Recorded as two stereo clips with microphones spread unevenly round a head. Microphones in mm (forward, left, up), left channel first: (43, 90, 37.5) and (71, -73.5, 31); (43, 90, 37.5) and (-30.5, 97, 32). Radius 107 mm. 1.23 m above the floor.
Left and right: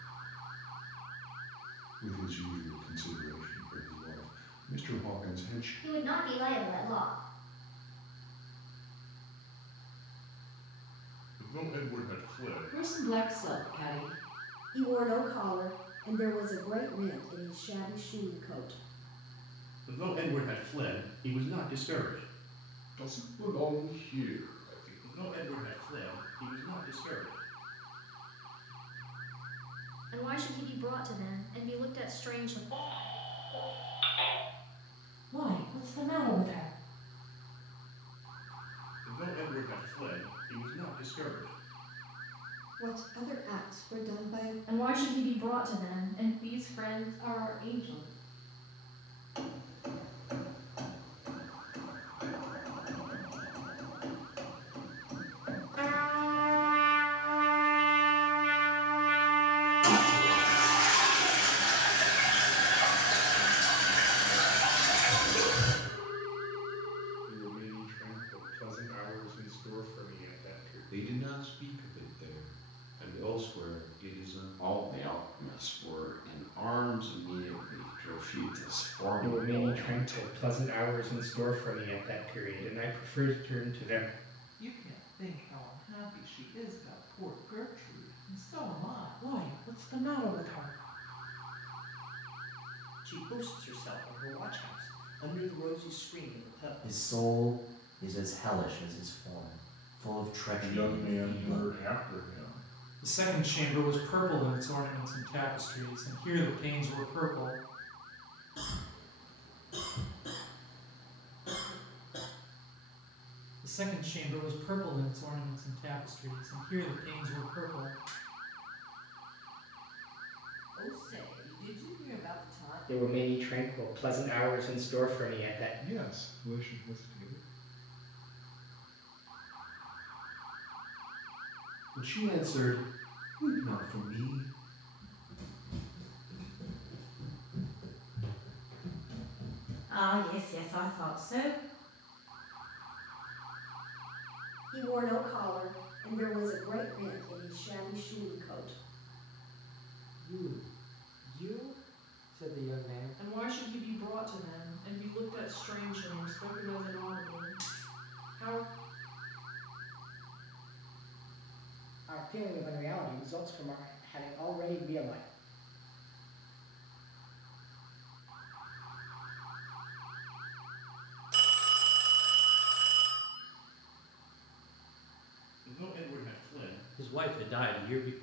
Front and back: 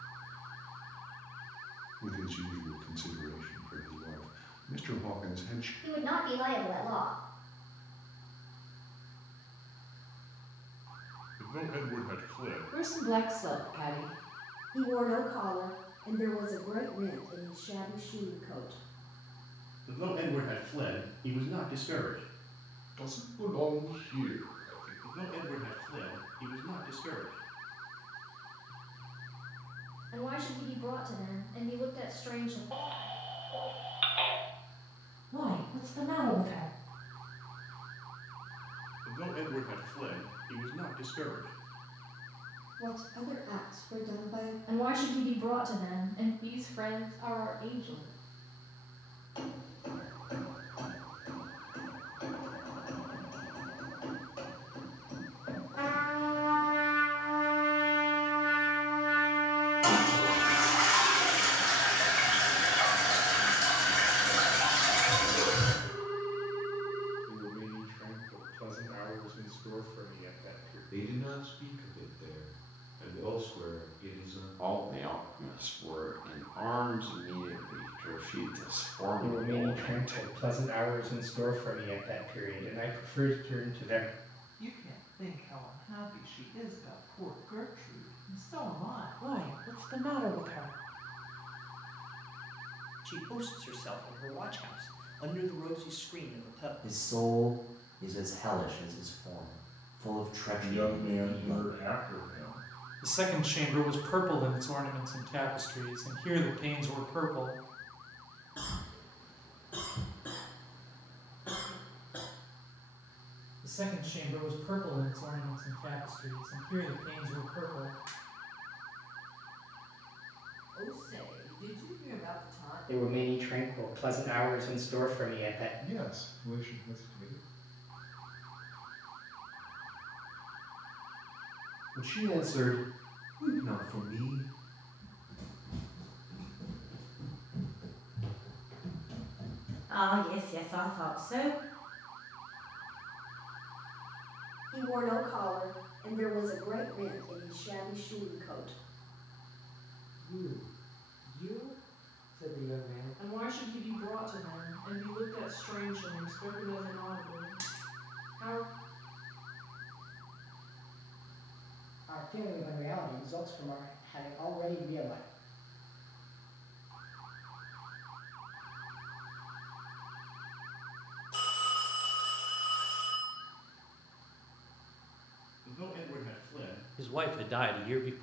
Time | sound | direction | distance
2.0 | a man speaking | 80° left | 1.1 m
5.8 | a woman speaking | 130° left | 1.9 m
11.4 | a man speaking | 135° left | 0.6 m
12.7 | a woman speaking | 140° left | 1.1 m
14.7 | a woman speaking | 95° right | 0.7 m
19.9 | a man speaking | 145° right | 0.8 m
23.0 | a man speaking | 85° left | 1.7 m
25.0 | a man speaking | 85° left | 1.9 m
30.1 | a woman speaking | 95° right | 0.6 m
32.7 | a baby crying | 95° left | 0.9 m
35.3 | a woman speaking | 165° left | 1.5 m
39.0 | a man speaking | 80° left | 1.2 m
42.8 | a woman speaking | 135° right | 0.6 m
44.7 | a woman speaking | 155° right | 0.7 m
46.4 | a woman speaking | 145° left | 1.0 m
49.4 | keys jangling | 10° right | 1.0 m
55.8 | a trumpet | 125° right | 1.2 m
59.8 | a toilet flushing | 90° left | 1.8 m
65.8 | a ringtone | 115° left | 1.3 m
67.3 | a man speaking | 155° left | 1.5 m
70.9 | a man speaking | 125° right | 0.9 m
74.6 | a man speaking | 110° left | 0.9 m
79.2 | a man speaking | 135° right | 1.3 m
84.6 | a woman speaking | 80° left | 1.6 m
89.2 | a woman speaking | 110° left | 0.7 m
93.0 | a man speaking | 85° left | 1.0 m
96.8 | a man speaking | 165° left | 1.4 m
100.6 | a man speaking | straight behind | 1.2 m
103.0 | a man speaking | 95° left | 1.1 m
108.6 | a cough | 65° left | 0.8 m
113.6 | a man speaking | 130° right | 1.1 m
118.1 | a pop | 130° left | 1.2 m
120.7 | a woman speaking | 150° left | 1.8 m
122.9 | a man speaking | 135° left | 1.4 m
125.8 | a man speaking | 135° right | 1.3 m
131.9 | a man speaking | 130° left | 1.9 m
135.0 | running footsteps | 125° right | 1.5 m
139.9 | a woman speaking | 105° left | 1.0 m
144.7 | a woman speaking | 100° left | 2.0 m
150.2 | a man speaking | 20° right | 0.9 m
153.2 | a woman speaking | 135° right | 0.9 m
157.6 | a dropped coin | 130° left | 0.6 m
162.1 | a man speaking | 25° left | 0.7 m
171.3 | a phone ringing | 35° right | 0.6 m
175.7 | a man speaking | 75° left | 1.6 m
177.0 | a man speaking | 90° left | 0.6 m